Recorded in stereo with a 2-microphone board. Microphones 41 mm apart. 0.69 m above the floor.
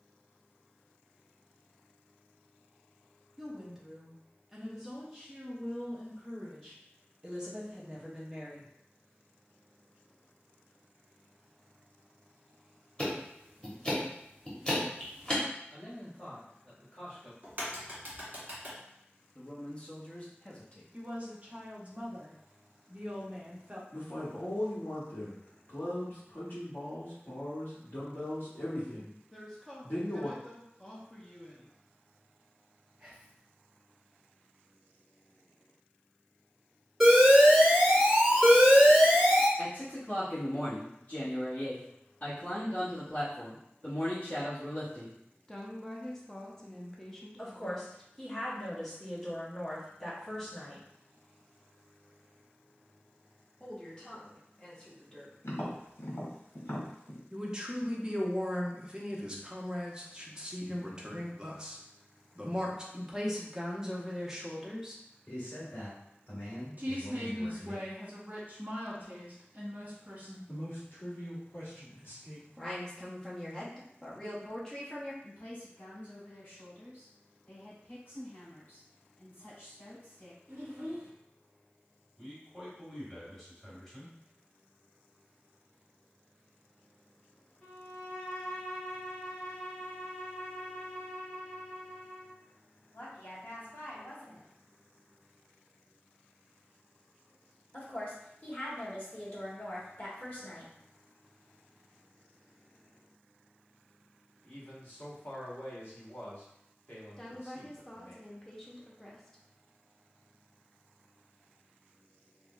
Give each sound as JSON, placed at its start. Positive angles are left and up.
{"t": 3.4, "sound": "a woman speaking", "side_deg": -5, "distance_m": 1.0}
{"t": 7.2, "sound": "a woman speaking", "side_deg": -15, "distance_m": 1.1}
{"t": 13.0, "sound": "ticking", "side_deg": 25, "distance_m": 1.1}
{"t": 15.7, "sound": "a man speaking", "side_deg": 25, "distance_m": 1.5}
{"t": 17.4, "sound": "a crack", "side_deg": -40, "distance_m": 1.5}
{"t": 19.4, "sound": "a man speaking", "side_deg": 25, "distance_m": 0.7}
{"t": 20.9, "sound": "a woman speaking", "side_deg": -30, "distance_m": 0.9}
{"t": 23.9, "sound": "a man speaking", "side_deg": 50, "distance_m": 1.1}
{"t": 29.3, "sound": "a man speaking", "side_deg": 10, "distance_m": 0.6}
{"t": 33.0, "sound": "whispering", "side_deg": 0, "distance_m": 0.9}
{"t": 37.0, "sound": "an alarm", "side_deg": -10, "distance_m": 1.2}
{"t": 39.6, "sound": "a man speaking", "side_deg": 35, "distance_m": 1.0}
{"t": 45.5, "sound": "a woman speaking", "side_deg": 10, "distance_m": 0.6}
{"t": 47.4, "sound": "a woman speaking", "side_deg": 15, "distance_m": 1.4}
{"t": 53.6, "sound": "a woman speaking", "side_deg": 25, "distance_m": 1.0}
{"t": 55.4, "sound": "tapping", "side_deg": 85, "distance_m": 1.5}
{"t": 57.3, "sound": "a man speaking", "side_deg": -20, "distance_m": 0.7}
{"t": 62.9, "sound": "a woman speaking", "side_deg": -10, "distance_m": 0.7}
{"t": 65.3, "sound": "a man speaking", "side_deg": 40, "distance_m": 1.9}
{"t": 66.8, "sound": "a woman speaking", "side_deg": -35, "distance_m": 1.3}
{"t": 70.5, "sound": "a man speaking", "side_deg": 60, "distance_m": 1.3}
{"t": 72.6, "sound": "a woman speaking", "side_deg": 15, "distance_m": 0.9}
{"t": 75.2, "sound": "a woman speaking", "side_deg": 50, "distance_m": 2.0}
{"t": 80.5, "sound": "a child speaking", "side_deg": -55, "distance_m": 0.7}
{"t": 82.2, "sound": "a man speaking", "side_deg": 0, "distance_m": 1.6}
{"t": 87.6, "sound": "a violin", "side_deg": 25, "distance_m": 0.8}
{"t": 92.9, "sound": "a woman speaking", "side_deg": 55, "distance_m": 1.3}
{"t": 97.7, "sound": "a woman speaking", "side_deg": 40, "distance_m": 1.4}
{"t": 104.4, "sound": "a man speaking", "side_deg": 45, "distance_m": 1.6}
{"t": 107.2, "sound": "a woman speaking", "side_deg": 10, "distance_m": 0.7}